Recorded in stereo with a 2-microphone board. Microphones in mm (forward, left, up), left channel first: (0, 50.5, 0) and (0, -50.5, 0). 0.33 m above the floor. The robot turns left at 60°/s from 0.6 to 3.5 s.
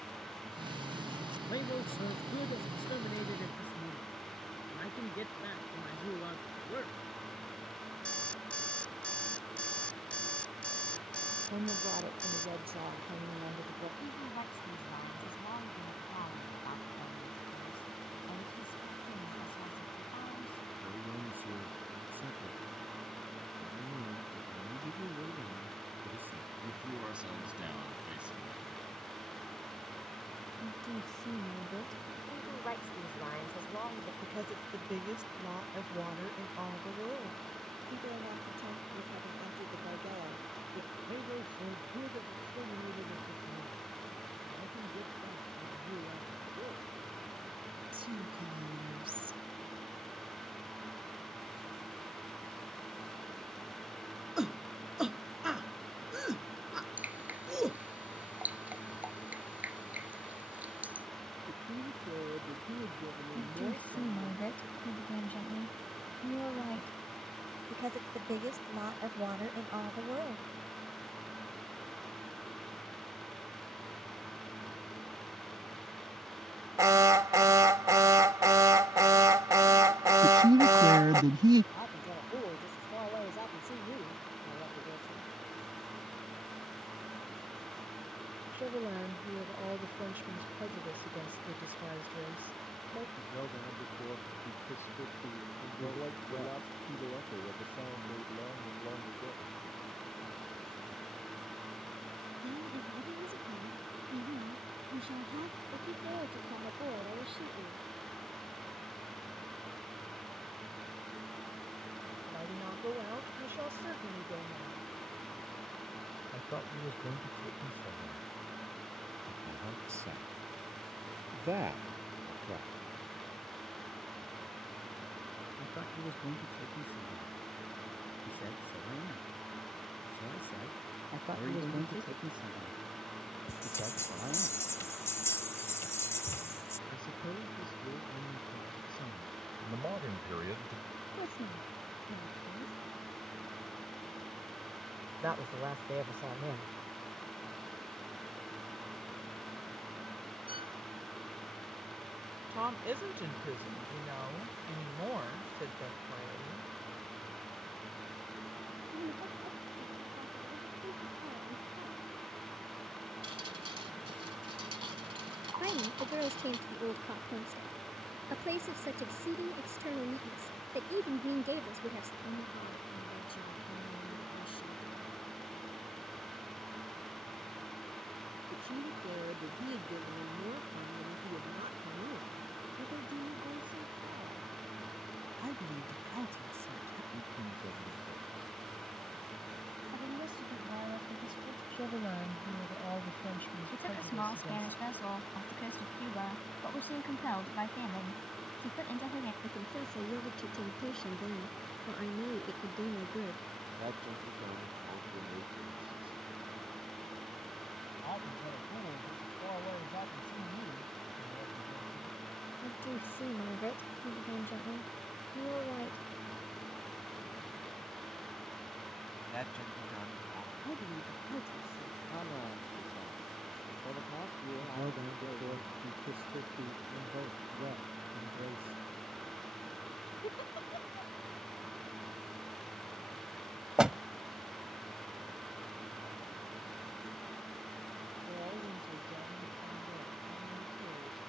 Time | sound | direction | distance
1.3 | a man speaking | 150° left | ?
8.1 | an alarm clock | 10° left (ahead or behind) | ?
11.5 | a woman speaking | 70° right (ahead or behind) | ?
14.0 | a woman speaking | 70° left (ahead or behind) | ?
20.8 | a man speaking | 20° right (ahead or behind) | ?
26.6 | a man speaking | 10° right (ahead or behind) | ?
30.6 | a woman speaking | 5° left (ahead or behind) | ?
32.3 | a woman speaking | 20° left (ahead or behind) | ?
34.2 | a woman speaking | 10° right (ahead or behind) | ?
37.9 | a woman speaking | 85° right | ?
40.9 | a man speaking | 55° right (ahead or behind) | ?
47.9 | a woman speaking | 65° right (ahead or behind) | ?
54.4 | a shout | 5° right (ahead or behind) | ?
57.0 | dripping | 15° right (ahead or behind) | ?
61.5 | a woman speaking | 50° right (ahead or behind) | ?
63.3 | a woman speaking | 15° left (ahead or behind) | ?
67.7 | a woman speaking | 30° right (ahead or behind) | ?
76.8 | an alarm | 35° right (ahead or behind) | ?
80.2 | a woman speaking | 45° right (ahead or behind) | ?
81.7 | a man speaking | 30° left (ahead or behind) | ?
88.5 | a woman speaking | 20° right (ahead or behind) | ?
93.2 | a man speaking | 25° left (ahead or behind) | ?
95.8 | a man speaking | 20° left (ahead or behind) | ?
102.4 | a woman speaking | 70° right (ahead or behind) | ?
105.7 | a woman speaking | 65° right (ahead or behind) | ?
112.3 | a woman speaking | 25° right (ahead or behind) | ?
116.3 | a man speaking | 20° left (ahead or behind) | ?
119.5 | a man speaking | 25° right (ahead or behind) | ?
125.6 | a man speaking | 20° left (ahead or behind) | ?
131.1 | a man speaking | 50° right (ahead or behind) | ?
133.5 | a bell | 25° left (ahead or behind) | ?
136.9 | a man speaking | 50° left (ahead or behind) | ?
139.6 | a man speaking | 35° right (ahead or behind) | ?
140.9 | a woman speaking | 75° left (ahead or behind) | ?
145.2 | a woman speaking | 25° right (ahead or behind) | ?
150.5 | a violin | 60° right (ahead or behind) | ?
152.5 | a woman speaking | 20° right (ahead or behind) | ?
158.9 | a woman speaking | 60° right (ahead or behind) | ?
163.2 | dripping | 60° right (ahead or behind) | ?
165.6 | a woman speaking | 25° right (ahead or behind) | ?
172.2 | a woman speaking | 65° left (ahead or behind) | ?
178.5 | a woman speaking | 75° right (ahead or behind) | ?
182.8 | a woman speaking | 55° right (ahead or behind) | ?
185.4 | a woman speaking | 25° right (ahead or behind) | ?
187.1 | a man speaking | 50° right (ahead or behind) | ?
189.9 | a woman speaking | 55° right (ahead or behind) | ?
191.7 | a woman speaking | 15° left (ahead or behind) | ?
193.7 | a woman speaking | 20° left (ahead or behind) | ?
199.4 | a woman speaking | 5° left (ahead or behind) | ?
203.8 | a man speaking | 60° right (ahead or behind) | ?
208.0 | a man speaking | 55° left (ahead or behind) | ?
212.6 | a woman speaking | 20° left (ahead or behind) | ?
219.3 | a man speaking | 10° left (ahead or behind) | ?
220.6 | a woman speaking | 25° left (ahead or behind) | ?
222.1 | a man speaking | 30° left (ahead or behind) | ?
224.6 | a man speaking | 70° right (ahead or behind) | ?
230.2 | a giggle | 60° left (ahead or behind) | ?
233.8 | a door slam | 10° right (ahead or behind) | ?
238.3 | a woman speaking | 55° right (ahead or behind) | ?